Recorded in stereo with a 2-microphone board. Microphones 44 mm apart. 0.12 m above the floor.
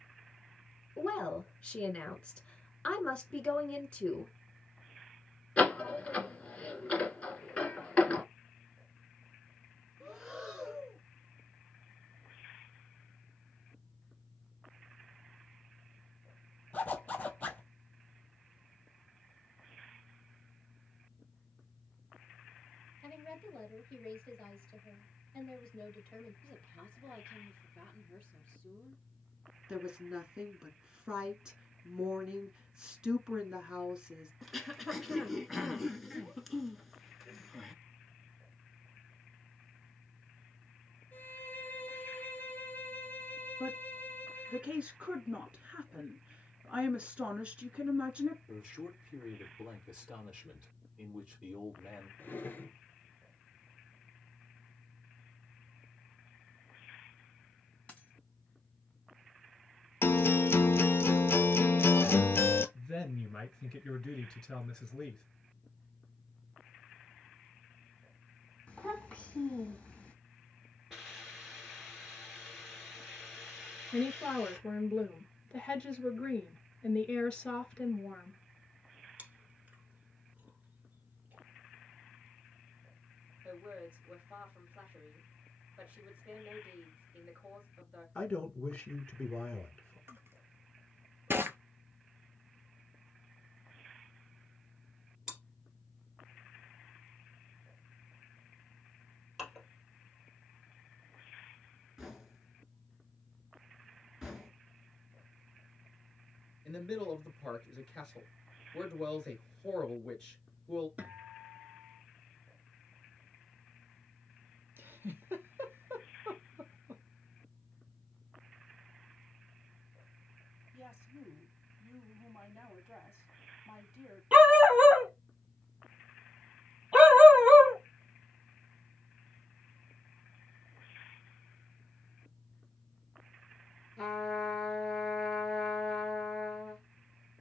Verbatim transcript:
"Well," she announced, "I must be going in too." Having read the letter, he raised his eyes to her, and there was no determined. Is it possible I can have forgotten her so soon? There was nothing but fright, mourning, stupor in the houses. But the case could not happen. I am astonished you can imagine it. A short period of blank astonishment, in which the old man... Then you might think it your duty to tell Missus Leith. Puppy. Many flowers were in bloom, the hedges were green, and the air soft and warm. Her words were far from flattery, but she would spare no deeds in the cause of the... I don't wish you to be violent. In the middle of the park is a castle, where dwells a horrible witch, who will... Yes, you, you whom I now address, my dear...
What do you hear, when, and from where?
1.0 s a woman speaking: 25° left (ahead or behind), 1.1 m
5.6 s a door slam: 25° left (ahead or behind), 1.0 m
10.0 s breathing: 15° right (ahead or behind), 0.7 m
16.7 s a zipper: 35° left (ahead or behind), 0.9 m
23.0 s a woman speaking: 10° left (ahead or behind), 2.5 m
26.4 s a woman speaking: 20° left (ahead or behind), 2.5 m
29.7 s a woman speaking: 20° right (ahead or behind), 1.2 m
34.4 s throat clearing: centre (ahead or behind), 0.7 m
41.1 s a violin: 45° left (ahead or behind), 1.0 m
43.6 s a woman speaking: 30° right (ahead or behind), 1.2 m
48.5 s a man speaking: centre (ahead or behind), 2 m
52.2 s a drawer: 45° left (ahead or behind), 0.7 m
57.9 s a dropped coin: 20° left (ahead or behind), 2.5 m
60.0 s a guitar: 60° left (ahead or behind), 0.5 m
62.8 s a man speaking: 10° left (ahead or behind), 1.9 m
68.7 s a child speaking: 20° left (ahead or behind), 2.5 m
70.9 s a hiss: 5° right (ahead or behind), 1.6 m
73.9 s a woman speaking: 20° left (ahead or behind), 1.4 m
79.2 s chewing: 35° right (ahead or behind), 1.2 m
83.4 s a woman speaking: 30° right (ahead or behind), 1.9 m
88.2 s a man speaking: 15° left (ahead or behind), 1.3 m
90.1 s crushing: 60° right (ahead or behind), 0.5 m
95.3 s chewing: 10° right (ahead or behind), 2.5 m
99.4 s dishes clattering: 5° right (ahead or behind), 2 m
102.0 s knocking: 10° right (ahead or behind), 0.9 m
106.7 s a man speaking: 10° left (ahead or behind), 1.7 m
111.0 s a guitar: 35° right (ahead or behind), 0.8 m
114.8 s a giggle: 55° right (ahead or behind), 0.8 m
120.7 s a woman speaking: centre (ahead or behind), 2.5 m
124.3 s a dog barking: 30° right (ahead or behind), 1.5 m
134.0 s a trumpet: 5° left (ahead or behind), 0.9 m